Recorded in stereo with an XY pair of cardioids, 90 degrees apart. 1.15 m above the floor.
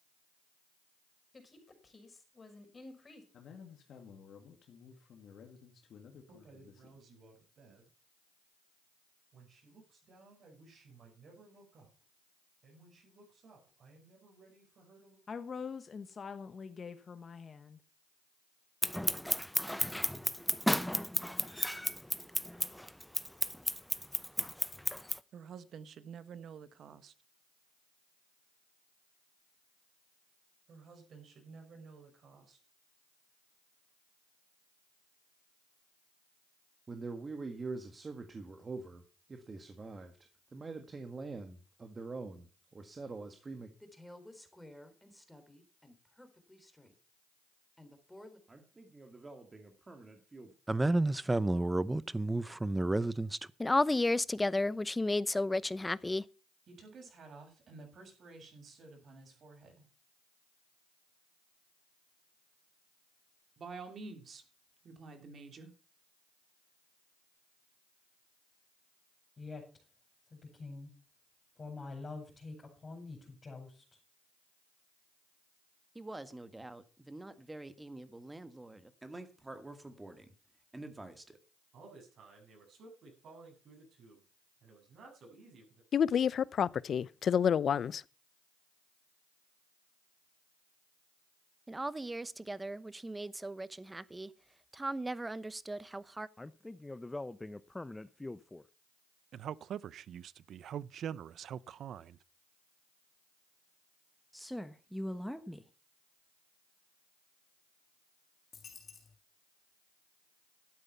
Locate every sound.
1.3 s a woman speaking: 30° left, 6 m
3.3 s a man speaking: 70° left, 2.0 m
6.3 s a man speaking: 65° right, 6.5 m
9.3 s a man speaking: 60° right, 6 m
15.3 s a woman speaking: 40° left, 1.2 m
18.8 s scissors: straight ahead, 0.7 m
25.3 s a woman speaking: 65° right, 1.2 m
30.7 s a woman speaking: 60° right, 6.5 m
36.9 s a man speaking: 35° right, 1.7 m
43.8 s a woman speaking: 5° left, 3.5 m
48.5 s a man speaking: 25° right, 2 m
50.7 s a man speaking: 15° right, 0.7 m
53.6 s a woman speaking: 15° left, 0.6 m
56.7 s a woman speaking: 55° right, 7.5 m
63.6 s a woman speaking: 55° right, 3.5 m
69.4 s a woman speaking: 35° left, 5.5 m
76.0 s a woman speaking: 15° right, 1.6 m
79.0 s a man speaking: 20° right, 1.9 m
81.7 s a man speaking: 70° right, 7.5 m
85.9 s a woman speaking: 55° left, 0.5 m
91.7 s a woman speaking: 20° right, 0.9 m
96.4 s a man speaking: 15° left, 0.6 m
99.3 s a man speaking: 70° right, 0.5 m
104.3 s a woman speaking: straight ahead, 1.1 m
108.5 s a dropped coin: 55° left, 4 m